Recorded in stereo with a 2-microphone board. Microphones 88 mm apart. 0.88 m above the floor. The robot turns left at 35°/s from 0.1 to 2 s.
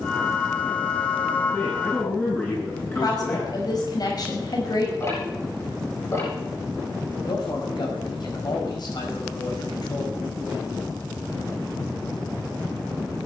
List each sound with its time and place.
1.5 s a man speaking: 35° left (ahead or behind), 9.5 m; by 3.5 s 20° left (ahead or behind), 9.5 m
2.9 s a woman speaking: 50° left (ahead or behind), 5.5 m
5.0 s ticking: 35° left (ahead or behind), 8.5 m
7.2 s a man speaking: 60° left (ahead or behind), 5.5 m